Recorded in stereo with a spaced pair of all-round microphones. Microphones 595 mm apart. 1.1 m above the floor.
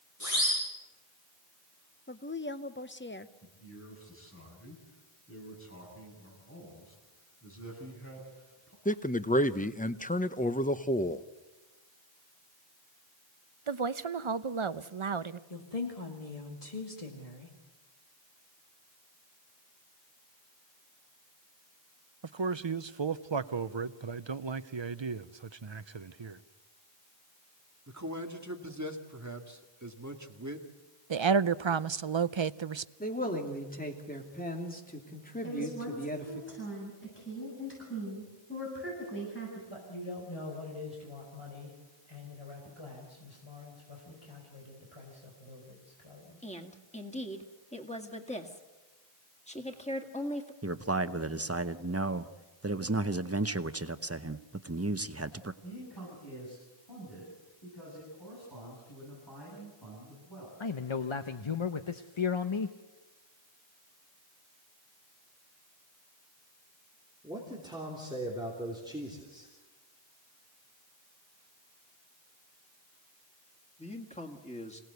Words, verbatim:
For Guglielmo Borsier, the ear of society, they were talking almost as if he had thicken the gravy and turn it over the whole. The voice from the hall below was loud and... You'll think on me on Tuesday, Mary. Of course, he is full of pluck over it, but I don't like the idea of such an accident here. The coadjutor possessed, perhaps, as much wit. The editor promised to locate the... Res- they willingly take their pens to contribute to the edification. Time, a king and queen who were perfectly happy. But you don't know what it is to want money, and in a rapid glance, Miss Lawrence roughly calculated the price of Wilbert's color. And, indeed, it was but this. She had cared only for... He replied with a decided no, that it was not his adventure which had upset him, but the news he had to bring. The income is funded because it corresponds to an abiding fund of wealth. I am in no laughing humor with this fear on me. What did Tom say about those cheeses? The income is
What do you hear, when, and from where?
0.2 s a siren: 70° left (ahead or behind), 9 m
2.1 s a woman speaking: 20° left (ahead or behind), 0.8 m
3.4 s a man speaking: 20° left (ahead or behind), 7.5 m
8.8 s a man speaking: 15° left (ahead or behind), 0.7 m
13.7 s a woman speaking: 55° right (ahead or behind), 0.7 m
15.5 s a woman speaking: 80° left, 2.5 m
22.2 s a man speaking: 50° right (ahead or behind), 0.7 m
27.9 s a man speaking: 30° right (ahead or behind), 2.0 m
31.1 s a woman speaking: 50° right (ahead or behind), 0.6 m
33.0 s a man speaking: 15° left (ahead or behind), 3 m
35.4 s a woman speaking: 20° left (ahead or behind), 8 m
39.7 s a man speaking: 55° left (ahead or behind), 4.5 m
46.4 s a woman speaking: 10° left (ahead or behind), 2 m
50.6 s a man speaking: 25° right (ahead or behind), 0.8 m
55.6 s a man speaking: 40° left (ahead or behind), 9 m
60.6 s a man speaking: 55° left (ahead or behind), 0.8 m
67.2 s a man speaking: 5° right (ahead or behind), 3 m
73.8 s a man speaking: 10° left (ahead or behind), 2 m